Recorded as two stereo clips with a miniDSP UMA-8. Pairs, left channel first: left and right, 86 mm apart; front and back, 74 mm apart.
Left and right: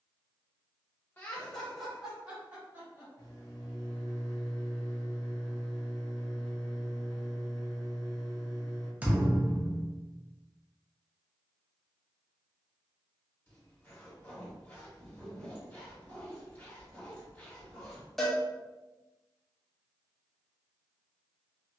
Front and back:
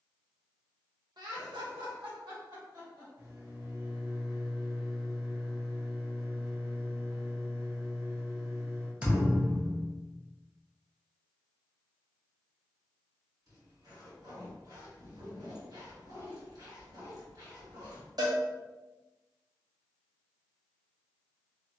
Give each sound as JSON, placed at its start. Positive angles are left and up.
{"t": 1.2, "sound": "laughter", "azimuth_deg": 160, "distance_m": 1.2}
{"t": 3.2, "sound": "a microwave", "azimuth_deg": 135, "distance_m": 0.8}
{"t": 9.0, "sound": "a thud", "azimuth_deg": -130, "distance_m": 0.8}
{"t": 13.5, "sound": "a zipper", "azimuth_deg": 160, "distance_m": 1.7}
{"t": 18.2, "sound": "a cowbell", "azimuth_deg": 180, "distance_m": 0.8}